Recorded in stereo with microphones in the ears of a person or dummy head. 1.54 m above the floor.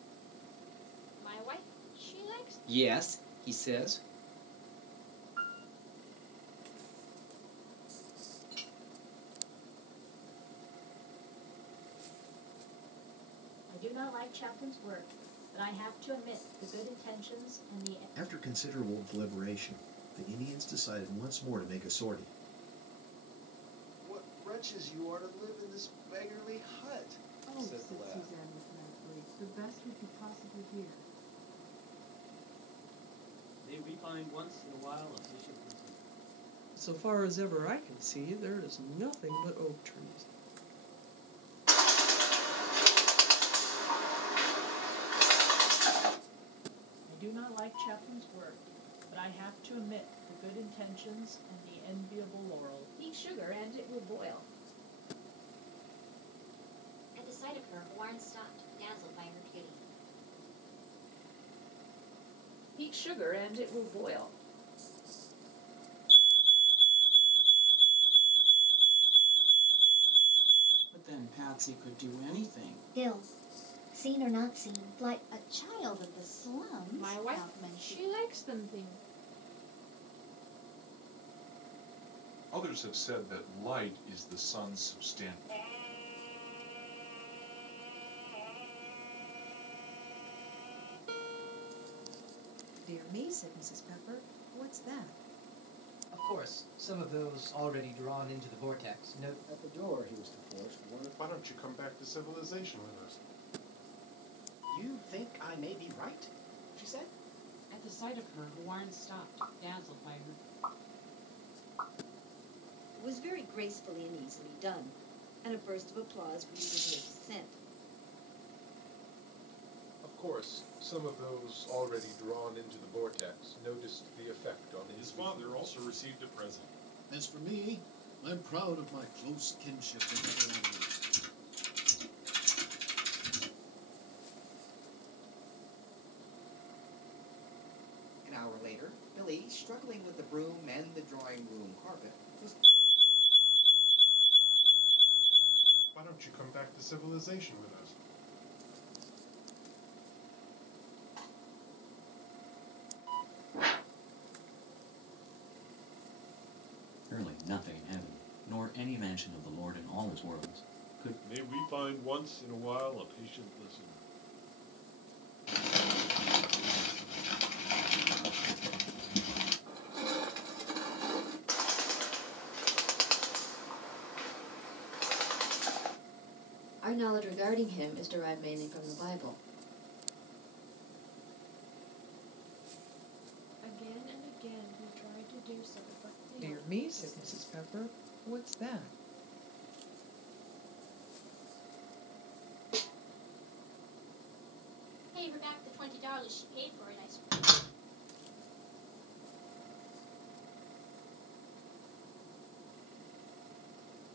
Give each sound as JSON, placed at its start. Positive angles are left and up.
{"t": 1.2, "sound": "a woman speaking", "side_deg": 30, "distance_m": 0.5}
{"t": 2.7, "sound": "a man speaking", "side_deg": -60, "distance_m": 0.7}
{"t": 5.4, "sound": "a piano", "side_deg": -65, "distance_m": 1.6}
{"t": 8.5, "sound": "a clink", "side_deg": -20, "distance_m": 0.9}
{"t": 13.7, "sound": "a woman speaking", "side_deg": -70, "distance_m": 1.5}
{"t": 18.1, "sound": "a man speaking", "side_deg": -70, "distance_m": 1.6}
{"t": 24.0, "sound": "a man speaking", "side_deg": -25, "distance_m": 0.7}
{"t": 27.5, "sound": "a woman speaking", "side_deg": -5, "distance_m": 1.6}
{"t": 33.6, "sound": "a man speaking", "side_deg": 0, "distance_m": 1.4}
{"t": 36.8, "sound": "a woman speaking", "side_deg": -55, "distance_m": 0.5}
{"t": 41.7, "sound": "a bird", "side_deg": -15, "distance_m": 1.6}
{"t": 47.1, "sound": "a woman speaking", "side_deg": -55, "distance_m": 0.9}
{"t": 53.0, "sound": "a woman speaking", "side_deg": -45, "distance_m": 0.6}
{"t": 57.1, "sound": "a woman speaking", "side_deg": -50, "distance_m": 1.3}
{"t": 62.8, "sound": "a woman speaking", "side_deg": 0, "distance_m": 1.1}
{"t": 66.1, "sound": "a fire alarm", "side_deg": -45, "distance_m": 1.3}
{"t": 70.9, "sound": "a woman speaking", "side_deg": -70, "distance_m": 1.3}
{"t": 73.0, "sound": "a woman speaking", "side_deg": -15, "distance_m": 0.7}
{"t": 75.3, "sound": "a woman speaking", "side_deg": 30, "distance_m": 0.6}
{"t": 77.0, "sound": "a woman speaking", "side_deg": -40, "distance_m": 0.8}
{"t": 82.5, "sound": "a man speaking", "side_deg": -10, "distance_m": 1.5}
{"t": 85.5, "sound": "singing", "side_deg": -30, "distance_m": 1.4}
{"t": 91.1, "sound": "a guitar", "side_deg": -50, "distance_m": 0.8}
{"t": 92.8, "sound": "a woman speaking", "side_deg": -65, "distance_m": 0.7}
{"t": 96.1, "sound": "a man speaking", "side_deg": -20, "distance_m": 0.8}
{"t": 99.5, "sound": "a man speaking", "side_deg": -25, "distance_m": 1.0}
{"t": 101.2, "sound": "a man speaking", "side_deg": 30, "distance_m": 0.7}
{"t": 104.7, "sound": "a man speaking", "side_deg": -5, "distance_m": 1.1}
{"t": 107.7, "sound": "a woman speaking", "side_deg": 25, "distance_m": 1.0}
{"t": 109.4, "sound": "a pop", "side_deg": 0, "distance_m": 1.1}
{"t": 113.0, "sound": "a woman speaking", "side_deg": -40, "distance_m": 0.8}
{"t": 116.5, "sound": "a dropped coin", "side_deg": -5, "distance_m": 1.5}
{"t": 120.0, "sound": "a man speaking", "side_deg": -30, "distance_m": 0.9}
{"t": 125.0, "sound": "a man speaking", "side_deg": -60, "distance_m": 1.5}
{"t": 127.1, "sound": "a man speaking", "side_deg": -90, "distance_m": 0.6}
{"t": 130.0, "sound": "typing on a keyboard", "side_deg": -25, "distance_m": 1.3}
{"t": 138.2, "sound": "a man speaking", "side_deg": -40, "distance_m": 1.1}
{"t": 142.6, "sound": "a fire alarm", "side_deg": -35, "distance_m": 0.7}
{"t": 145.9, "sound": "a man speaking", "side_deg": 55, "distance_m": 0.9}
{"t": 151.2, "sound": "cutlery clinking", "side_deg": -35, "distance_m": 1.7}
{"t": 153.5, "sound": "a whoosh", "side_deg": -55, "distance_m": 1.7}
{"t": 157.1, "sound": "a man speaking", "side_deg": 40, "distance_m": 0.9}
{"t": 161.2, "sound": "a man speaking", "side_deg": 0, "distance_m": 0.6}
{"t": 165.5, "sound": "crumpling", "side_deg": 40, "distance_m": 0.5}
{"t": 169.7, "sound": "crushing", "side_deg": -25, "distance_m": 0.6}
{"t": 171.5, "sound": "a bird", "side_deg": 10, "distance_m": 0.5}
{"t": 176.8, "sound": "a woman speaking", "side_deg": -70, "distance_m": 1.2}
{"t": 183.6, "sound": "a woman speaking", "side_deg": -25, "distance_m": 1.1}
{"t": 186.4, "sound": "a woman speaking", "side_deg": -5, "distance_m": 0.5}
{"t": 192.7, "sound": "a snare drum", "side_deg": -45, "distance_m": 0.7}
{"t": 195.1, "sound": "a woman speaking", "side_deg": -25, "distance_m": 1.4}
{"t": 197.3, "sound": "a door slam", "side_deg": -15, "distance_m": 0.9}